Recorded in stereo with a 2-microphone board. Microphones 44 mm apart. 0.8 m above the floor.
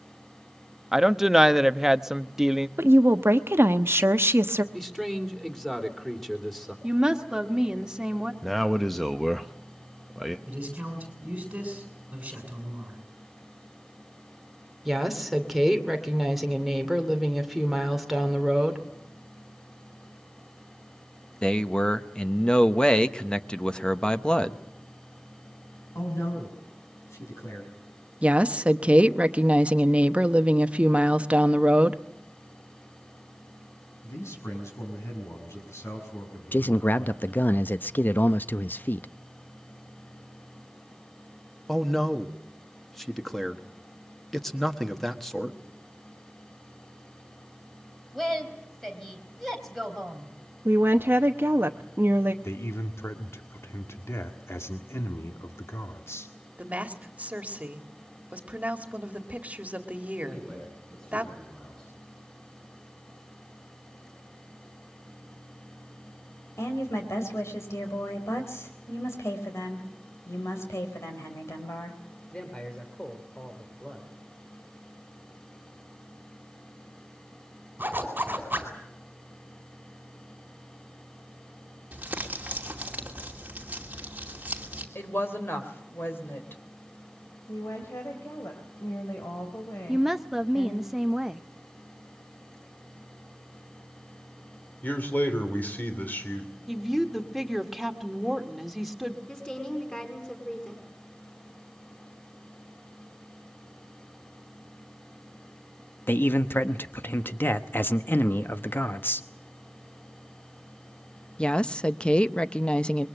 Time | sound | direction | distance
0.9 | a woman speaking | 10° right (ahead or behind) | 0.7 m
2.8 | a woman speaking | 60° right (ahead or behind) | 1.1 m
4.7 | a man speaking | 5° left (ahead or behind) | 3 m
6.8 | a woman speaking | 10° right (ahead or behind) | 1.8 m
8.4 | a man speaking | 5° left (ahead or behind) | 0.8 m
10.5 | a man speaking | 30° right (ahead or behind) | 7.5 m
14.8 | a woman speaking | 5° right (ahead or behind) | 2.5 m
21.4 | a man speaking | 20° left (ahead or behind) | 0.9 m
25.9 | a man speaking | 85° left | 6.5 m
28.2 | a woman speaking | 25° right (ahead or behind) | 0.9 m
34.0 | a man speaking | 85° left | 6 m
36.5 | a man speaking | 45° left (ahead or behind) | 0.6 m
41.7 | a man speaking | 5° left (ahead or behind) | 1.4 m
48.1 | a woman speaking | centre (ahead or behind) | 4 m
50.6 | a woman speaking | 50° right (ahead or behind) | 0.8 m
52.4 | a man speaking | 70° left (ahead or behind) | 1.7 m
56.6 | a woman speaking | 30° right (ahead or behind) | 1.9 m
60.2 | a man speaking | 10° left (ahead or behind) | 8.5 m
66.6 | a woman speaking | 80° left | 4.5 m
72.3 | a man speaking | 20° left (ahead or behind) | 3 m
77.8 | a zipper | 45° right (ahead or behind) | 4 m
81.9 | crumpling | 35° right (ahead or behind) | 3 m
85.0 | a woman speaking | 55° left (ahead or behind) | 3 m
87.5 | a woman speaking | 80° left | 3 m
89.9 | a woman speaking | 5° right (ahead or behind) | 0.5 m
94.8 | a man speaking | 40° left (ahead or behind) | 3.5 m
96.7 | a woman speaking | centre (ahead or behind) | 2.5 m
99.3 | a woman speaking | 20° left (ahead or behind) | 6.5 m
106.1 | a man speaking | 50° left (ahead or behind) | 1.0 m
111.4 | a woman speaking | 20° left (ahead or behind) | 0.6 m